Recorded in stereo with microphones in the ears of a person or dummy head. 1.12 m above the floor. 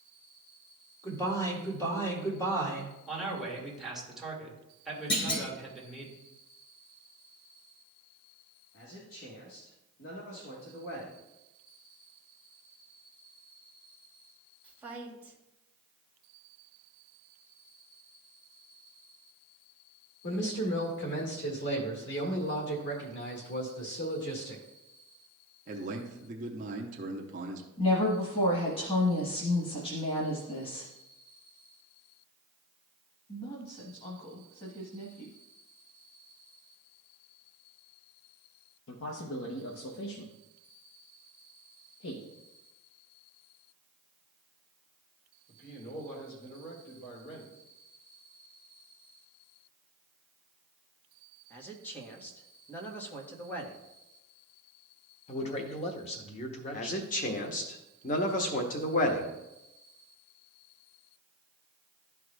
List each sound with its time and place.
1.0 s a man speaking: 20° left (ahead or behind), 3 m
3.1 s a man speaking: centre (ahead or behind), 2.5 m
5.1 s a clunk: 30° left (ahead or behind), 1.1 m
8.7 s a man speaking: 75° left (ahead or behind), 1.8 m
14.6 s a woman speaking: 10° right (ahead or behind), 2.5 m
20.2 s a man speaking: 60° left (ahead or behind), 1.7 m
25.7 s a man speaking: 30° right (ahead or behind), 0.7 m
27.8 s a woman speaking: 35° left (ahead or behind), 1.3 m
33.3 s a woman speaking: 40° left (ahead or behind), 1.2 m
38.9 s a man speaking: 75° left (ahead or behind), 1.0 m
45.5 s a man speaking: 55° left (ahead or behind), 3 m
51.5 s a man speaking: 10° left (ahead or behind), 1.4 m
55.3 s a man speaking: 40° left (ahead or behind), 0.9 m
56.7 s a man speaking: 45° left (ahead or behind), 0.9 m